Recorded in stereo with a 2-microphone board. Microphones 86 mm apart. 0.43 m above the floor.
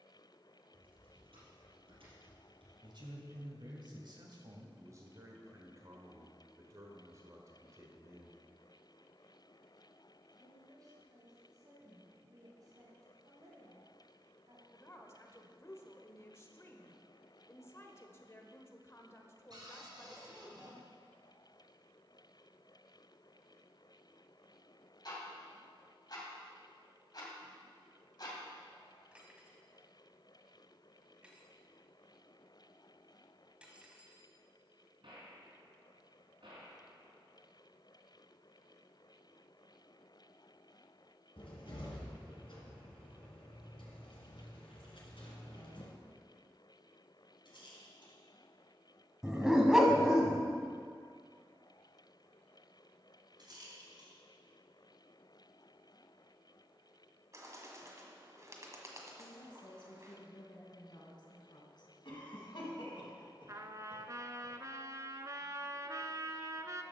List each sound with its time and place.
0.7 s typing on a keyboard: 80° right, 4.5 m
2.8 s a man speaking: 65° right (ahead or behind), 2.5 m
4.8 s a man speaking: 40° right (ahead or behind), 1.6 m
10.4 s a woman speaking: 45° right (ahead or behind), 3.5 m
14.7 s a woman speaking: 30° left (ahead or behind), 1.3 m
19.5 s a cupboard door: 55° right (ahead or behind), 3.5 m
25.1 s ticking: 50° left (ahead or behind), 2.5 m
29.1 s cutlery clinking: 15° right (ahead or behind), 1.6 m
35.0 s a gunshot: 75° right (ahead or behind), 4 m
41.4 s a cupboard door: 85° left, 3 m
47.5 s a rattle: 65° left (ahead or behind), 3 m
49.2 s a dog barking: 5° right (ahead or behind), 1.2 m
53.4 s a rattle: 55° right (ahead or behind), 3 m
57.3 s a bird: 35° right (ahead or behind), 1.6 m
59.2 s a woman speaking: 60° left (ahead or behind), 3 m
62.0 s a cough: 70° left (ahead or behind), 3.5 m
63.5 s a trumpet: 40° right (ahead or behind), 0.7 m